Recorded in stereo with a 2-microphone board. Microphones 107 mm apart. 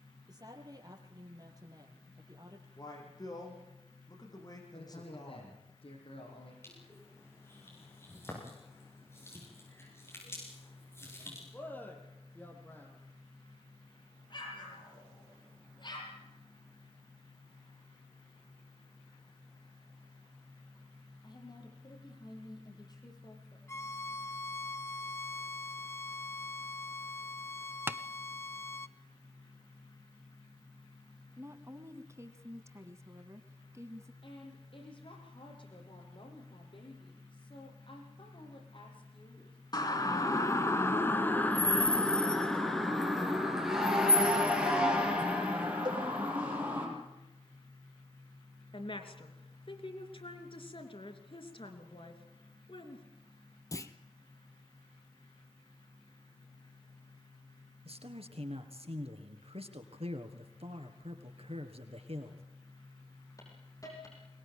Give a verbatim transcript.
The Saturday afternoon matinee at the auditorium. Why, Bill, look at the way things have gone. Dear girl, only. Wood, yelled Brown. I have now to put it behind me and be truthful first. Not only the cakes and the tidies, however, gave me some... And it is rather hard to go down alone with my baby, so I thought I would ask you if... And Master, thinking of trying to center at his time of life, when... The stars came out singly and crystal clear over the far purple curves of the hill.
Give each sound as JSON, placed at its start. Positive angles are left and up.
{"t": 0.3, "sound": "a woman speaking", "side_deg": -35, "distance_m": 3.5}
{"t": 2.8, "sound": "a man speaking", "side_deg": 35, "distance_m": 6.5}
{"t": 4.7, "sound": "a man speaking", "side_deg": 60, "distance_m": 8.5}
{"t": 6.6, "sound": "crushing", "side_deg": 20, "distance_m": 9.5}
{"t": 11.5, "sound": "a man speaking", "side_deg": 15, "distance_m": 5.5}
{"t": 14.3, "sound": "an explosion", "side_deg": 45, "distance_m": 6.0}
{"t": 21.2, "sound": "a woman speaking", "side_deg": 40, "distance_m": 5.5}
{"t": 23.7, "sound": "a violin", "side_deg": 25, "distance_m": 0.6}
{"t": 27.9, "sound": "tapping", "side_deg": -20, "distance_m": 0.5}
{"t": 31.4, "sound": "a woman speaking", "side_deg": -25, "distance_m": 1.2}
{"t": 34.2, "sound": "a woman speaking", "side_deg": 55, "distance_m": 8.0}
{"t": 39.7, "sound": "a siren", "side_deg": 40, "distance_m": 2.5}
{"t": 45.9, "sound": "a cowbell", "side_deg": -45, "distance_m": 7.0}
{"t": 48.7, "sound": "a woman speaking", "side_deg": 55, "distance_m": 3.0}
{"t": 53.7, "sound": "a clunk", "side_deg": 30, "distance_m": 1.0}
{"t": 57.9, "sound": "a man speaking", "side_deg": -65, "distance_m": 2.5}
{"t": 63.4, "sound": "a hiss", "side_deg": 30, "distance_m": 7.0}